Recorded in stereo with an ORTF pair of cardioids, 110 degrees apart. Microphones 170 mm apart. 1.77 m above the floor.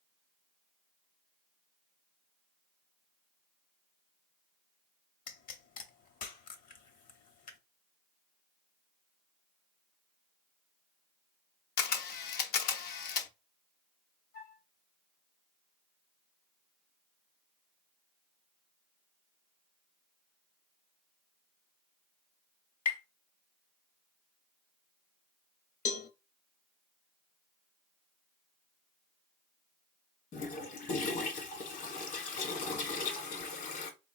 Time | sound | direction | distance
5.3 | a pop | 55° left | 1.0 m
11.8 | a camera shutter | 70° left | 0.7 m
14.3 | a flute | 65° left | 1.2 m
22.9 | tapping | 50° left | 1.1 m
25.9 | a cowbell | 45° left | 0.9 m
30.3 | a toilet flushing | 55° left | 1.3 m